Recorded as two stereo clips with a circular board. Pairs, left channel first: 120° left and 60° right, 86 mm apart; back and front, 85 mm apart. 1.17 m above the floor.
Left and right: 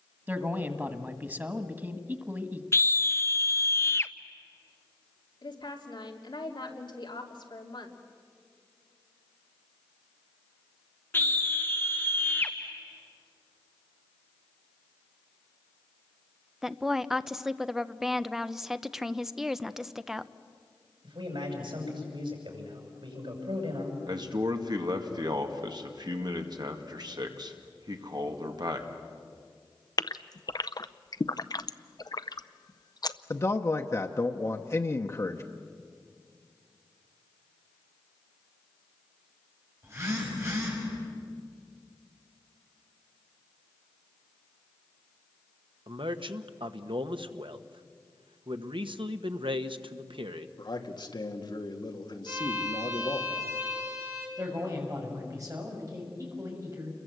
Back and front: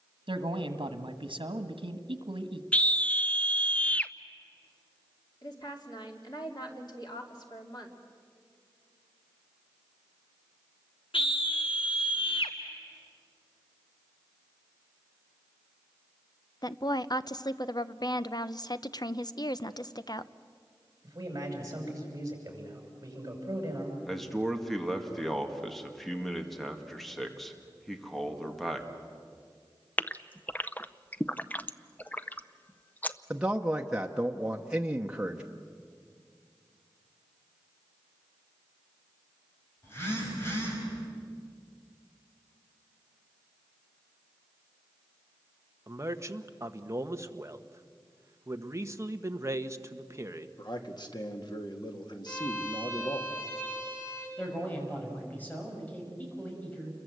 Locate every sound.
0.3 s a man speaking: 5° left, 1.4 m
2.7 s a scream: 120° left, 0.7 m
5.4 s a woman speaking: 145° left, 3 m
11.1 s a scream: 175° right, 0.7 m
16.6 s a woman speaking: 145° right, 0.7 m
21.0 s a man speaking: 50° right, 6 m
24.1 s a man speaking: 90° right, 2.0 m
30.0 s a gasp: 115° left, 0.6 m
33.3 s a man speaking: 75° left, 0.9 m
39.8 s a phone buzzing: 120° right, 7 m
45.9 s a man speaking: 55° right, 1.1 m
50.6 s a man speaking: 150° left, 2 m
52.3 s a violin: 120° right, 5.5 m
54.4 s a man speaking: 110° right, 6 m